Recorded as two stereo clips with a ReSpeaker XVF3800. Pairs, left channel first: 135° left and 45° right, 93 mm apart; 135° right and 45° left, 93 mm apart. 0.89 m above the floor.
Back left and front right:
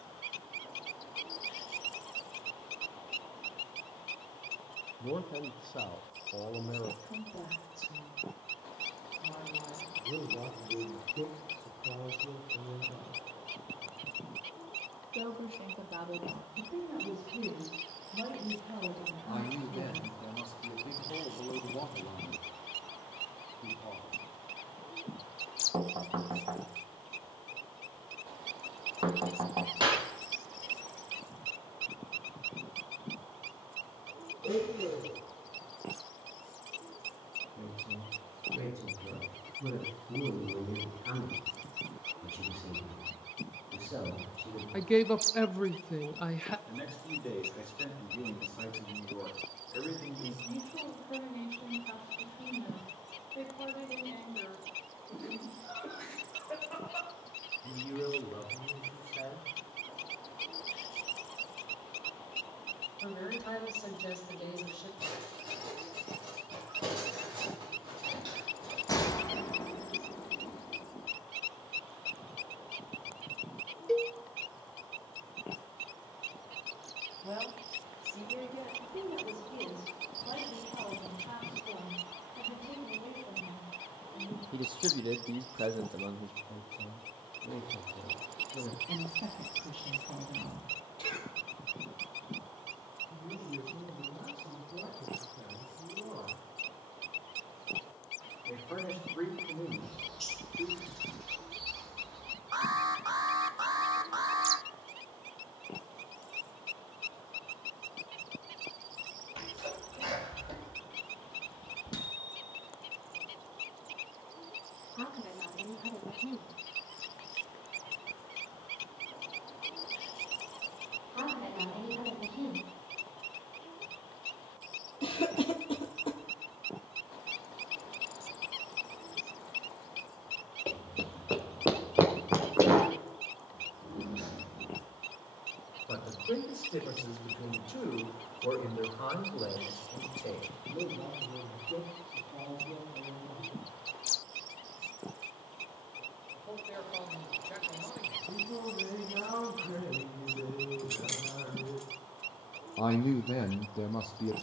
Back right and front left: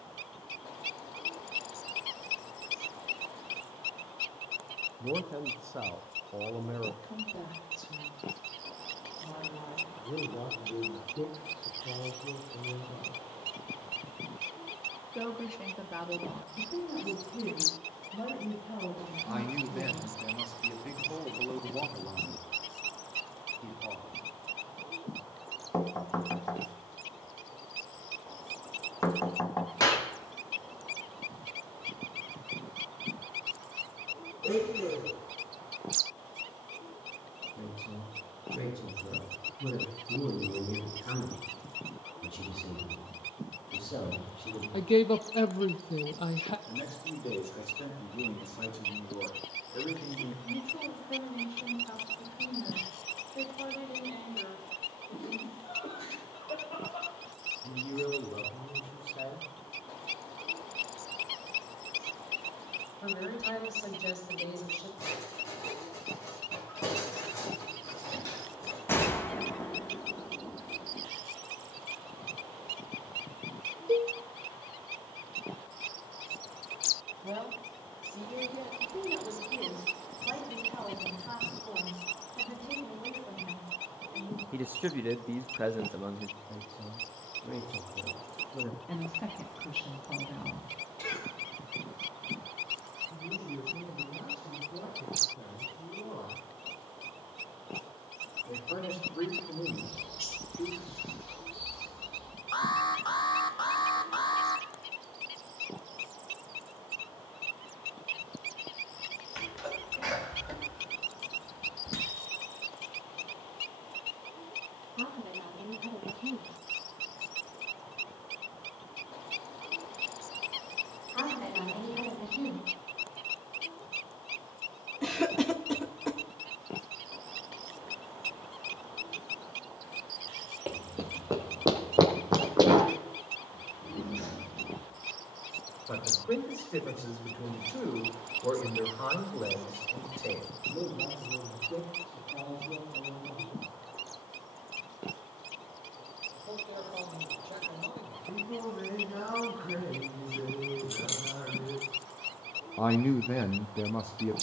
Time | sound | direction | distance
5.0 | a man speaking | 100° left | 0.7 m
7.0 | a woman speaking | straight behind | 1.9 m
10.0 | a man speaking | 95° right | 2 m
15.2 | a woman speaking | 40° right | 1.4 m
16.6 | a woman speaking | 100° right | 4 m
19.3 | a man speaking | 135° left | 1.7 m
25.7 | knocking | 75° right | 0.8 m
29.8 | a clap | 80° right | 1.5 m
34.4 | a blender | 70° right | 4.5 m
37.6 | a woman speaking | 100° right | 7 m
42.2 | a man speaking | 110° right | 5 m
44.7 | a woman speaking | 145° right | 0.6 m
46.7 | a man speaking | 150° right | 3.5 m
50.4 | a woman speaking | 175° right | 3 m
55.1 | laughter | 140° right | 3 m
57.6 | a man speaking | 160° right | 2.5 m
63.0 | a woman speaking | 175° left | 4.5 m
65.0 | a drawer | 80° right | 4.5 m
68.9 | a gunshot | 165° left | 0.8 m
73.9 | a cowbell | 50° left | 0.8 m
77.2 | a woman speaking | 10° left | 2 m
78.8 | a woman speaking | 55° right | 7 m
84.5 | a man speaking | 20° right | 0.7 m
86.5 | a woman speaking | 150° left | 1.4 m
88.9 | a woman speaking | 50° right | 1.1 m
91.0 | a cough | 170° left | 3.5 m
93.1 | a man speaking | 85° right | 2.5 m
98.5 | a man speaking | 155° right | 3 m
99.8 | a bird | 140° right | 4 m
102.5 | an alarm | 95° right | 0.6 m
109.3 | a sneeze | 45° right | 5.5 m
111.9 | a microwave | 170° left | 1.1 m
115.0 | a woman speaking | 40° left | 1.9 m
121.1 | a woman speaking | 50° right | 6.5 m
125.0 | a cough | 140° left | 0.8 m
130.7 | running footsteps | 90° left | 0.9 m
133.5 | a drawer | 75° right | 6.5 m
135.9 | a man speaking | 160° left | 3 m
140.7 | a man speaking | 50° right | 5.5 m
146.3 | a man speaking | 60° left | 3.5 m
148.3 | singing | 55° right | 5.5 m
150.8 | keys jangling | 140° right | 0.7 m
152.8 | a man speaking | 155° left | 0.5 m